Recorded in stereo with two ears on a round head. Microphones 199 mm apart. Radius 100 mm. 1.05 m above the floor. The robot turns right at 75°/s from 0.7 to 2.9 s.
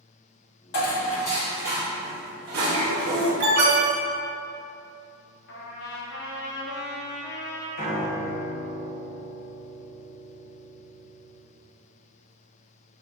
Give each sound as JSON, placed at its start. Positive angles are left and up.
{"t": 0.7, "sound": "dishes clattering", "azimuth_deg": 125, "distance_m": 1.2}
{"t": 3.4, "sound": "an alarm", "side_deg": -55, "distance_m": 0.9}
{"t": 5.5, "sound": "a trumpet", "side_deg": 55, "distance_m": 0.7}
{"t": 7.8, "sound": "a piano", "side_deg": 45, "distance_m": 1.0}